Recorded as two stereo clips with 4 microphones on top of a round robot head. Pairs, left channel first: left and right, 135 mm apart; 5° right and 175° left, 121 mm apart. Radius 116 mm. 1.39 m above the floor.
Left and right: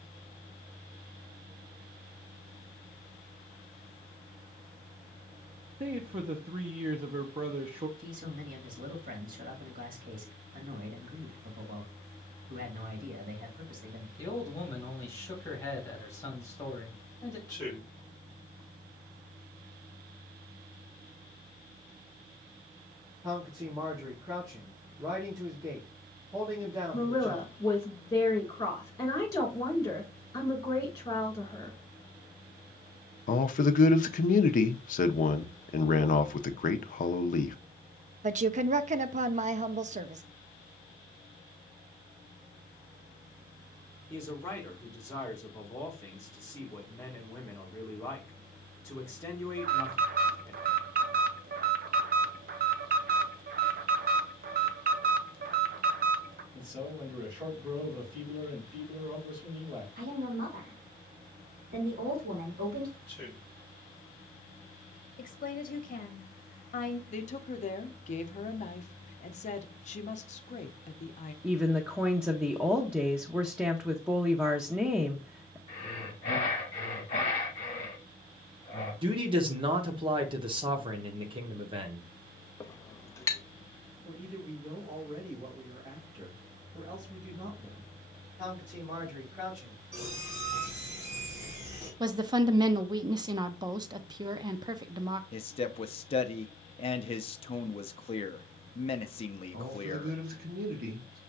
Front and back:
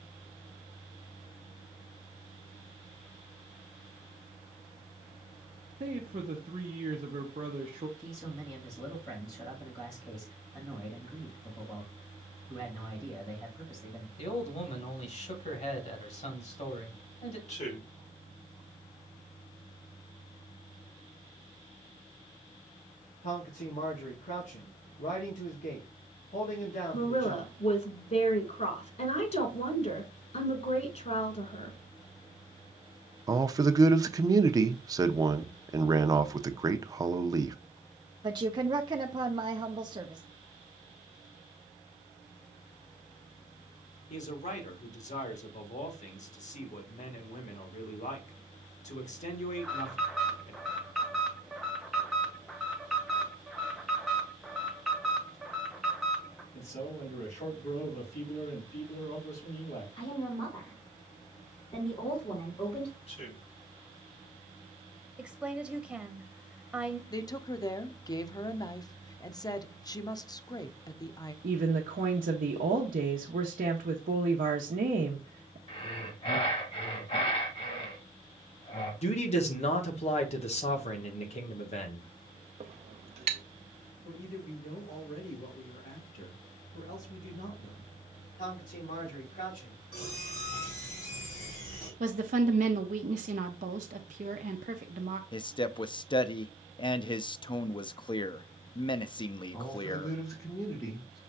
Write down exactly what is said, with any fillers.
Say it for the three years of her brother's short. See, so many of his little friends shut up in a glass case, annoyed and grieved for Bobo, who had no idea they had purposely been. The old woman only shook her head at her son's story, and it too. Tom could see Marjorie crouching, riding to his gate, holding him down. Marilla was very cross, and I don't wonder. I'm a great trial to her. All for the good of the community, said one, and ran off with a great hollow leaf. But you can reckon upon my humble service. He is a writer who desires above all things to see what men and women are really like, to extenuate nothing. And so, under a short grow of a feebler and feebler overswinging left. I am your mother. Then the old woman opened. Two. Explain it who can. I... They took her there, gave her a knife, and said she must scrape at the iron. Even the coins of the old days were stamped with Bolivar's name. Duty does not apply to the sovereign in the Kingdom of N. Or either we know already what we are after, or else we do not know. Tom could see Marjorie crouching. Was the fundamental weakness in our boast of pure and perfect democracy? His step was steady, and his tone was clear, menacingly clear. All for the good of the community,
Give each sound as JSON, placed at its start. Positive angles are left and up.
{"t": 5.8, "sound": "a man speaking", "azimuth_deg": -135, "distance_m": 0.7}
{"t": 8.0, "sound": "a man speaking", "azimuth_deg": -70, "distance_m": 2.0}
{"t": 14.2, "sound": "a man speaking", "azimuth_deg": 20, "distance_m": 1.8}
{"t": 17.5, "sound": "a man speaking", "azimuth_deg": 20, "distance_m": 1.3}
{"t": 23.2, "sound": "a man speaking", "azimuth_deg": -20, "distance_m": 1.0}
{"t": 26.9, "sound": "a woman speaking", "azimuth_deg": 20, "distance_m": 2.0}
{"t": 33.3, "sound": "a man speaking", "azimuth_deg": 110, "distance_m": 0.6}
{"t": 38.2, "sound": "a woman speaking", "azimuth_deg": -125, "distance_m": 0.6}
{"t": 44.1, "sound": "a man speaking", "azimuth_deg": 15, "distance_m": 1.4}
{"t": 49.6, "sound": "an alarm", "azimuth_deg": -95, "distance_m": 0.5}
{"t": 56.5, "sound": "a man speaking", "azimuth_deg": -35, "distance_m": 2.5}
{"t": 60.0, "sound": "a woman speaking", "azimuth_deg": -65, "distance_m": 1.9}
{"t": 63.1, "sound": "a man speaking", "azimuth_deg": 15, "distance_m": 2.5}
{"t": 65.2, "sound": "a woman speaking", "azimuth_deg": 95, "distance_m": 0.9}
{"t": 67.1, "sound": "a woman speaking", "azimuth_deg": 55, "distance_m": 0.7}
{"t": 71.4, "sound": "a woman speaking", "azimuth_deg": -170, "distance_m": 0.7}
{"t": 75.7, "sound": "breathing", "azimuth_deg": 30, "distance_m": 1.5}
{"t": 79.0, "sound": "a man speaking", "azimuth_deg": -35, "distance_m": 1.0}
{"t": 82.6, "sound": "a clink", "azimuth_deg": 155, "distance_m": 0.5}
{"t": 84.0, "sound": "a man speaking", "azimuth_deg": -25, "distance_m": 2.5}
{"t": 88.4, "sound": "a man speaking", "azimuth_deg": -10, "distance_m": 3.0}
{"t": 89.9, "sound": "a squeak", "azimuth_deg": -35, "distance_m": 3.5}
{"t": 92.0, "sound": "a woman speaking", "azimuth_deg": -150, "distance_m": 0.6}
{"t": 95.3, "sound": "a man speaking", "azimuth_deg": 45, "distance_m": 0.5}
{"t": 99.5, "sound": "a man speaking", "azimuth_deg": -75, "distance_m": 1.5}